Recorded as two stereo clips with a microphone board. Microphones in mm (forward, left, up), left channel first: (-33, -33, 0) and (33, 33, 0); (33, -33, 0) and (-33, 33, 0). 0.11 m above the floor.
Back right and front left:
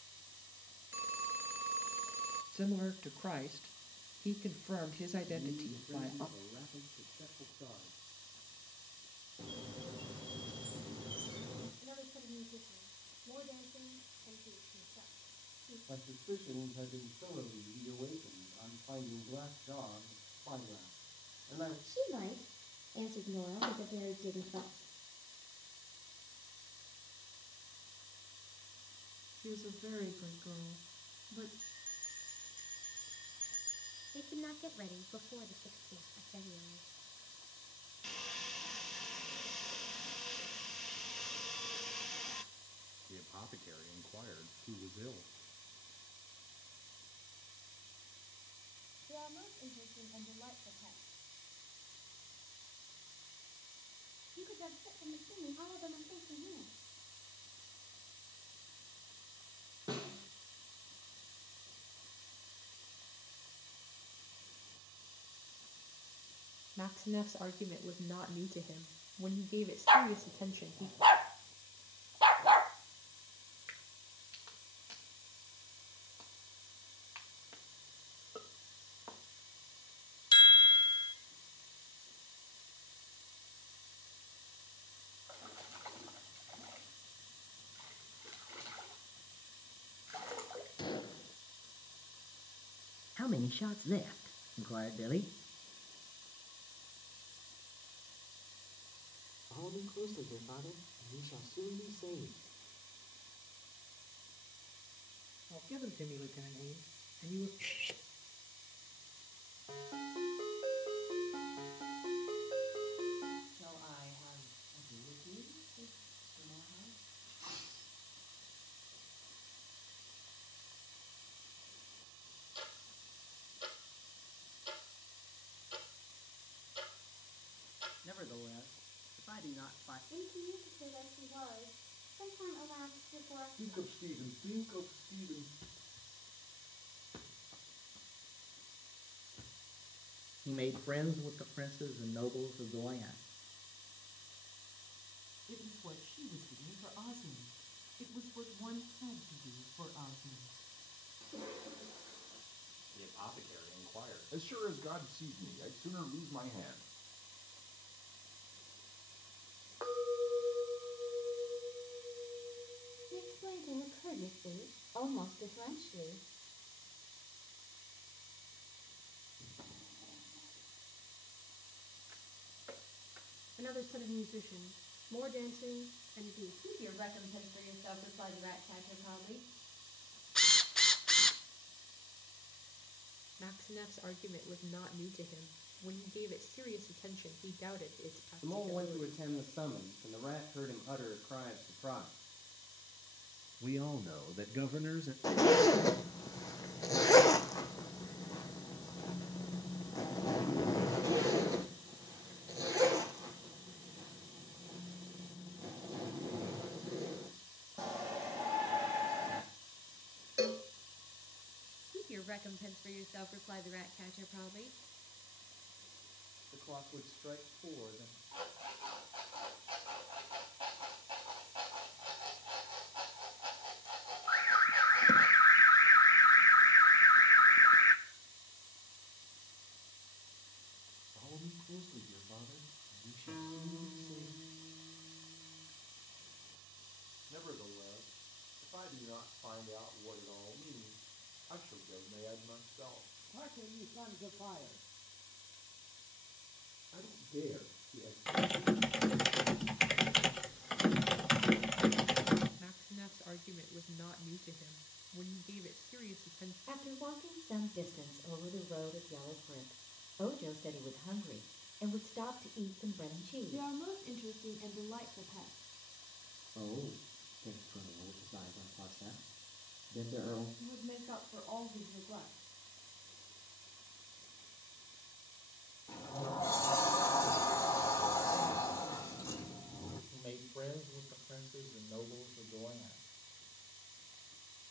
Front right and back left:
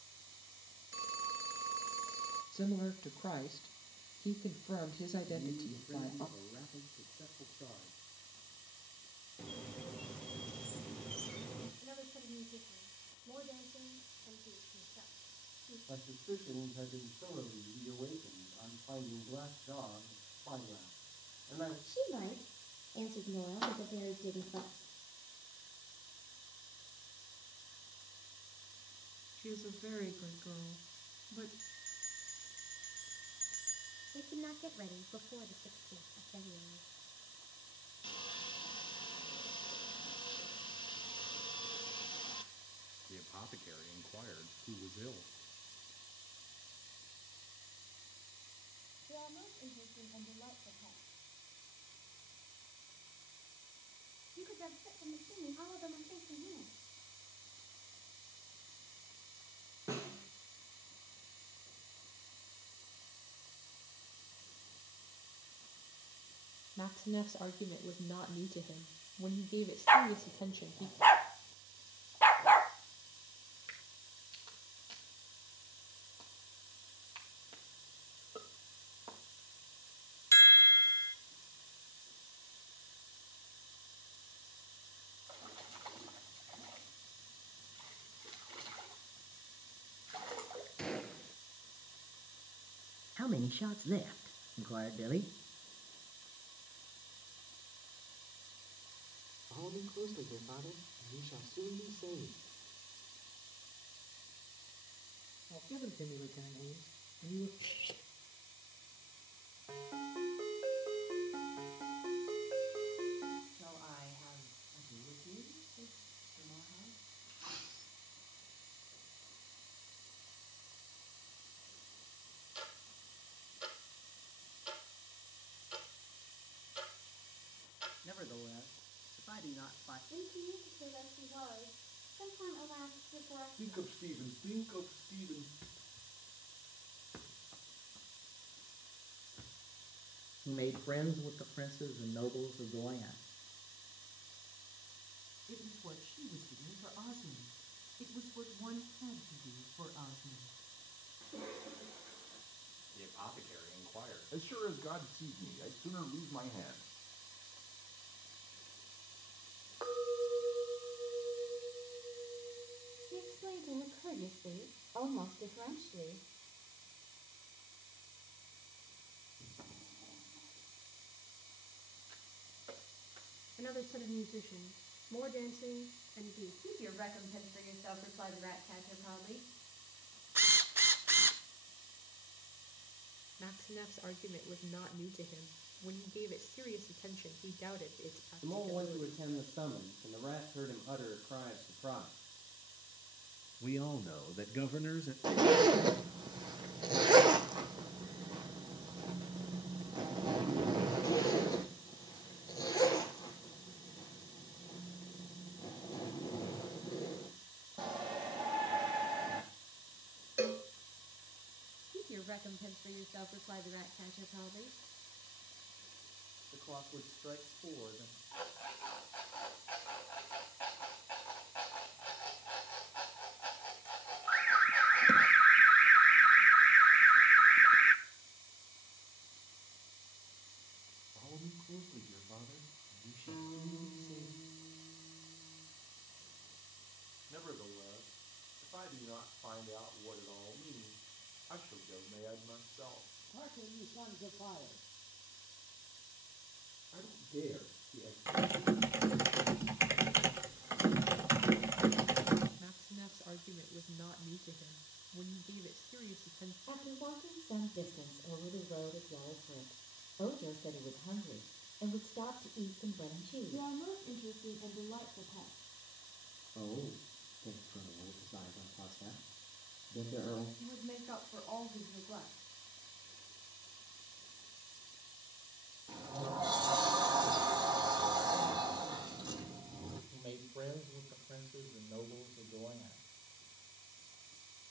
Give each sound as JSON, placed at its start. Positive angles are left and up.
{"t": 0.9, "sound": "a phone ringing", "azimuth_deg": 95, "distance_m": 1.1}
{"t": 2.5, "sound": "a woman speaking", "azimuth_deg": -30, "distance_m": 1.8}
{"t": 5.3, "sound": "a man speaking", "azimuth_deg": 30, "distance_m": 2.0}
{"t": 9.4, "sound": "a squeak", "azimuth_deg": 35, "distance_m": 2.0}
{"t": 11.8, "sound": "a woman speaking", "azimuth_deg": 70, "distance_m": 5.0}
{"t": 15.9, "sound": "a man speaking", "azimuth_deg": 70, "distance_m": 9.0}
{"t": 21.8, "sound": "a woman speaking", "azimuth_deg": 0, "distance_m": 3.0}
{"t": 23.6, "sound": "keys jangling", "azimuth_deg": 45, "distance_m": 3.0}
{"t": 29.4, "sound": "a woman speaking", "azimuth_deg": 35, "distance_m": 1.9}
{"t": 31.6, "sound": "a bell", "azimuth_deg": 55, "distance_m": 3.5}
{"t": 34.1, "sound": "a woman speaking", "azimuth_deg": 150, "distance_m": 1.6}
{"t": 38.0, "sound": "sawing", "azimuth_deg": -50, "distance_m": 1.3}
{"t": 43.1, "sound": "a man speaking", "azimuth_deg": 30, "distance_m": 1.2}
{"t": 49.1, "sound": "a woman speaking", "azimuth_deg": -35, "distance_m": 4.0}
{"t": 54.4, "sound": "a woman speaking", "azimuth_deg": 65, "distance_m": 9.0}
{"t": 59.9, "sound": "a snare drum", "azimuth_deg": 80, "distance_m": 3.5}
{"t": 66.8, "sound": "a woman speaking", "azimuth_deg": -10, "distance_m": 2.5}
{"t": 69.9, "sound": "a dog barking", "azimuth_deg": 20, "distance_m": 1.1}
{"t": 73.7, "sound": "a crack", "azimuth_deg": 100, "distance_m": 4.5}
{"t": 80.3, "sound": "a chime", "azimuth_deg": -105, "distance_m": 0.9}
{"t": 85.3, "sound": "a splash", "azimuth_deg": 105, "distance_m": 6.0}
{"t": 90.8, "sound": "a gunshot", "azimuth_deg": -125, "distance_m": 0.6}
{"t": 93.2, "sound": "a man speaking", "azimuth_deg": 180, "distance_m": 1.3}
{"t": 99.5, "sound": "a man speaking", "azimuth_deg": 175, "distance_m": 3.0}
{"t": 105.5, "sound": "a man speaking", "azimuth_deg": -30, "distance_m": 1.9}
{"t": 107.6, "sound": "cutlery clinking", "azimuth_deg": -40, "distance_m": 1.1}
{"t": 109.7, "sound": "a ringtone", "azimuth_deg": 75, "distance_m": 4.0}
{"t": 113.5, "sound": "a woman speaking", "azimuth_deg": 65, "distance_m": 6.5}
{"t": 117.3, "sound": "a dropped coin", "azimuth_deg": 95, "distance_m": 8.0}
{"t": 122.5, "sound": "ticking", "azimuth_deg": 55, "distance_m": 4.0}
{"t": 128.0, "sound": "a man speaking", "azimuth_deg": -80, "distance_m": 1.6}
{"t": 130.1, "sound": "a woman speaking", "azimuth_deg": 95, "distance_m": 6.5}
{"t": 133.6, "sound": "a man speaking", "azimuth_deg": 75, "distance_m": 9.5}
{"t": 135.6, "sound": "a thud", "azimuth_deg": 60, "distance_m": 4.5}
{"t": 140.4, "sound": "a man speaking", "azimuth_deg": -25, "distance_m": 1.6}
{"t": 145.5, "sound": "a woman speaking", "azimuth_deg": 110, "distance_m": 5.0}
{"t": 151.2, "sound": "a cough", "azimuth_deg": 80, "distance_m": 8.0}
{"t": 152.9, "sound": "a man speaking", "azimuth_deg": 65, "distance_m": 9.0}
{"t": 154.3, "sound": "a man speaking", "azimuth_deg": 20, "distance_m": 3.5}
{"t": 159.8, "sound": "a clink", "azimuth_deg": 95, "distance_m": 2.5}
{"t": 163.1, "sound": "a woman speaking", "azimuth_deg": -175, "distance_m": 2.5}
{"t": 169.4, "sound": "footsteps", "azimuth_deg": 75, "distance_m": 7.0}
{"t": 173.6, "sound": "a woman speaking", "azimuth_deg": 0, "distance_m": 2.0}
{"t": 176.6, "sound": "a woman speaking", "azimuth_deg": 55, "distance_m": 7.0}
{"t": 180.3, "sound": "a drill", "azimuth_deg": 150, "distance_m": 1.2}
{"t": 183.4, "sound": "a woman speaking", "azimuth_deg": -95, "distance_m": 1.5}
{"t": 188.4, "sound": "a man speaking", "azimuth_deg": 125, "distance_m": 3.0}
{"t": 193.6, "sound": "a man speaking", "azimuth_deg": 5, "distance_m": 1.6}
{"t": 195.2, "sound": "a zipper", "azimuth_deg": 175, "distance_m": 1.0}
{"t": 200.9, "sound": "a zipper", "azimuth_deg": 0, "distance_m": 3.0}
{"t": 207.8, "sound": "a shout", "azimuth_deg": 100, "distance_m": 4.5}
{"t": 210.4, "sound": "a cowbell", "azimuth_deg": 85, "distance_m": 1.9}
{"t": 211.9, "sound": "a woman speaking", "azimuth_deg": 145, "distance_m": 1.9}
{"t": 216.5, "sound": "a man speaking", "azimuth_deg": 80, "distance_m": 4.0}
{"t": 218.3, "sound": "an alarm clock", "azimuth_deg": 25, "distance_m": 5.0}
{"t": 224.3, "sound": "an alarm", "azimuth_deg": -125, "distance_m": 1.4}
{"t": 231.2, "sound": "a man speaking", "azimuth_deg": 60, "distance_m": 4.5}
{"t": 233.3, "sound": "a guitar", "azimuth_deg": -25, "distance_m": 3.5}
{"t": 237.3, "sound": "a man speaking", "azimuth_deg": 60, "distance_m": 7.0}
{"t": 243.3, "sound": "a man speaking", "azimuth_deg": -5, "distance_m": 3.0}
{"t": 246.9, "sound": "a man speaking", "azimuth_deg": 75, "distance_m": 7.5}
{"t": 248.3, "sound": "typing on a keyboard", "azimuth_deg": 140, "distance_m": 0.8}
{"t": 252.6, "sound": "a woman speaking", "azimuth_deg": 150, "distance_m": 1.9}
{"t": 256.7, "sound": "a woman speaking", "azimuth_deg": -45, "distance_m": 2.5}
{"t": 263.5, "sound": "a woman speaking", "azimuth_deg": -45, "distance_m": 3.5}
{"t": 266.6, "sound": "a man speaking", "azimuth_deg": 10, "distance_m": 4.0}
{"t": 270.6, "sound": "a woman speaking", "azimuth_deg": 55, "distance_m": 7.0}
{"t": 275.9, "sound": "a sliding door", "azimuth_deg": 170, "distance_m": 2.5}
{"t": 280.1, "sound": "a man speaking", "azimuth_deg": 145, "distance_m": 3.5}